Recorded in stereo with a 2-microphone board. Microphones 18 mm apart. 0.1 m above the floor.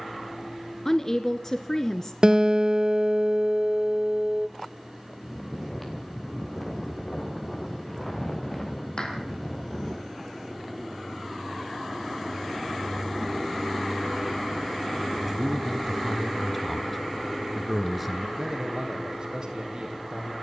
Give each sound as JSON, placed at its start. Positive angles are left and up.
{"t": 0.8, "sound": "a woman speaking", "side_deg": 25, "distance_m": 1.1}
{"t": 2.2, "sound": "a guitar", "side_deg": -45, "distance_m": 0.8}
{"t": 5.2, "sound": "snoring", "side_deg": 20, "distance_m": 3.5}
{"t": 9.0, "sound": "a clap", "side_deg": 40, "distance_m": 3.0}
{"t": 15.3, "sound": "a man speaking", "side_deg": -5, "distance_m": 1.4}
{"t": 18.4, "sound": "a man speaking", "side_deg": -45, "distance_m": 3.0}